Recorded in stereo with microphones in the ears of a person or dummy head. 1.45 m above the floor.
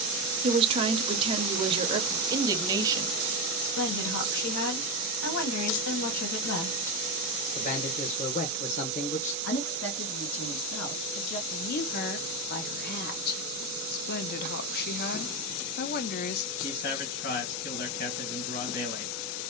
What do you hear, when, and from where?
0.4 s a woman speaking: 30° right (ahead or behind), 0.7 m
2.1 s a woman speaking: 15° right (ahead or behind), 0.7 m
3.6 s a woman speaking: 80° left, 1.7 m
7.5 s a man speaking: 45° left (ahead or behind), 0.9 m
9.4 s a woman speaking: 75° left (ahead or behind), 1.8 m
11.5 s a woman speaking: 60° left (ahead or behind), 0.8 m
13.9 s a woman speaking: 55° left (ahead or behind), 0.5 m
16.6 s a man speaking: 55° left (ahead or behind), 1.6 m